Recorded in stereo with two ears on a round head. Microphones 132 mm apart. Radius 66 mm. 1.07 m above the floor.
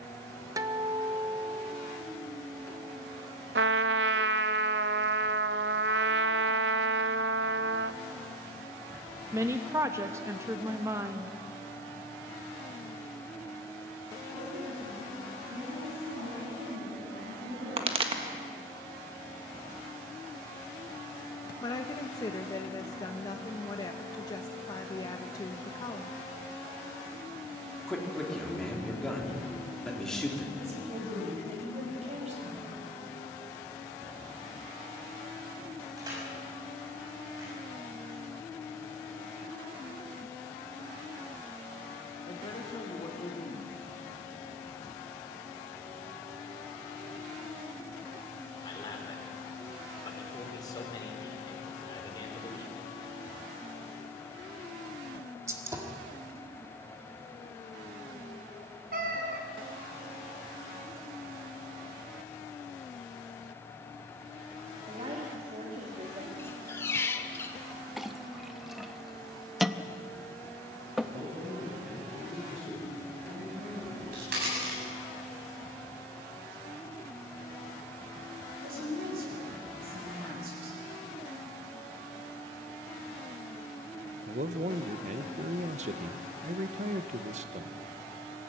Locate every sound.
0.6 s a guitar: 20° right (ahead or behind), 0.8 m
3.5 s a trumpet: 80° right, 0.6 m
9.3 s a woman speaking: 20° right (ahead or behind), 1.2 m
14.2 s a woman speaking: 75° right (ahead or behind), 9.5 m
17.8 s a pop: 35° right (ahead or behind), 1.6 m
21.6 s a woman speaking: 30° left (ahead or behind), 1.0 m
27.9 s a man speaking: 5° left (ahead or behind), 3 m
30.6 s a woman speaking: 45° right (ahead or behind), 5.5 m
36.0 s crushing: 25° right (ahead or behind), 7 m
42.2 s a man speaking: 35° left (ahead or behind), 1.8 m
48.6 s a man speaking: 30° left (ahead or behind), 4.5 m
55.5 s a gunshot: 20° right (ahead or behind), 2 m
58.9 s a cat meowing: 65° right (ahead or behind), 3 m
64.9 s a woman speaking: 40° right (ahead or behind), 2.5 m
66.4 s a squeak: 15° left (ahead or behind), 1.1 m
68.0 s a clink: centre (ahead or behind), 0.7 m
71.0 s a man speaking: 55° right (ahead or behind), 9 m
73.8 s a crack: 70° right (ahead or behind), 8.5 m
78.6 s a woman speaking: 75° right (ahead or behind), 6.5 m
84.3 s a man speaking: 50° right (ahead or behind), 1.0 m